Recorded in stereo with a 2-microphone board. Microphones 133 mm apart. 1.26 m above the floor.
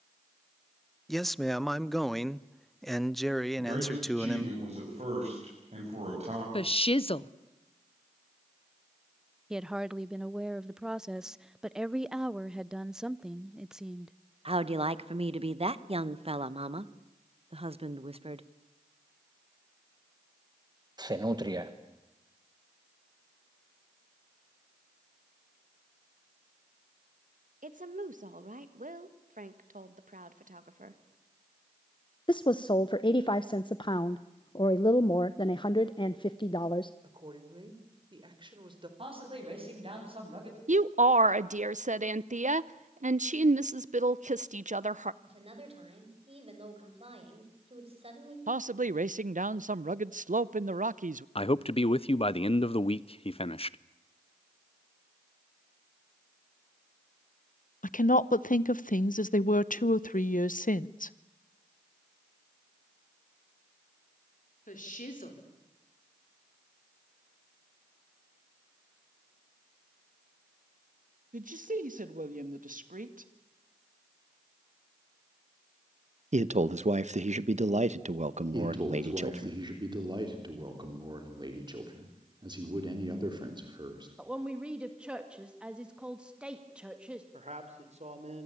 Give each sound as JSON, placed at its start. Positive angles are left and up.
{"t": 1.1, "sound": "a man speaking", "side_deg": 0, "distance_m": 0.6}
{"t": 3.6, "sound": "a man speaking", "side_deg": -55, "distance_m": 7.0}
{"t": 6.5, "sound": "a woman speaking", "side_deg": 45, "distance_m": 0.7}
{"t": 9.5, "sound": "a woman speaking", "side_deg": -5, "distance_m": 0.7}
{"t": 14.4, "sound": "a woman speaking", "side_deg": -45, "distance_m": 1.2}
{"t": 21.0, "sound": "a man speaking", "side_deg": -30, "distance_m": 1.3}
{"t": 27.6, "sound": "a woman speaking", "side_deg": -75, "distance_m": 2.0}
{"t": 32.3, "sound": "a woman speaking", "side_deg": 35, "distance_m": 0.7}
{"t": 37.0, "sound": "a woman speaking", "side_deg": -35, "distance_m": 4.0}
{"t": 39.0, "sound": "a man speaking", "side_deg": -40, "distance_m": 9.0}
{"t": 40.7, "sound": "a woman speaking", "side_deg": -65, "distance_m": 0.8}
{"t": 45.2, "sound": "a woman speaking", "side_deg": -45, "distance_m": 6.0}
{"t": 48.5, "sound": "a man speaking", "side_deg": -75, "distance_m": 0.6}
{"t": 51.4, "sound": "a man speaking", "side_deg": 45, "distance_m": 0.6}
{"t": 57.8, "sound": "a woman speaking", "side_deg": 80, "distance_m": 0.7}
{"t": 64.7, "sound": "a woman speaking", "side_deg": 85, "distance_m": 4.5}
{"t": 71.3, "sound": "a woman speaking", "side_deg": -80, "distance_m": 2.0}
{"t": 76.3, "sound": "a man speaking", "side_deg": -60, "distance_m": 0.9}
{"t": 78.5, "sound": "a man speaking", "side_deg": -35, "distance_m": 3.5}
{"t": 84.2, "sound": "a woman speaking", "side_deg": -10, "distance_m": 2.0}
{"t": 87.3, "sound": "a man speaking", "side_deg": -55, "distance_m": 4.0}